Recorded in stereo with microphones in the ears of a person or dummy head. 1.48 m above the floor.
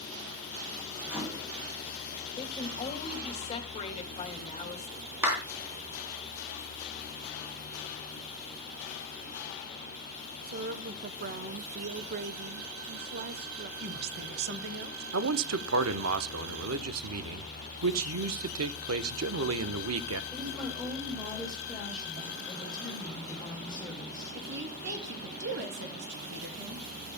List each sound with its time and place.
1.1 s a microwave: 10° right (ahead or behind), 6.5 m
2.4 s a woman speaking: 40° left (ahead or behind), 2.0 m
5.2 s a clap: 10° right (ahead or behind), 3.5 m
10.4 s a woman speaking: 50° right (ahead or behind), 0.6 m
13.8 s a woman speaking: 60° right (ahead or behind), 1.4 m
15.1 s a man speaking: 85° right, 0.9 m
20.3 s a woman speaking: 5° right (ahead or behind), 6.5 m
24.4 s a woman speaking: 60° right (ahead or behind), 3 m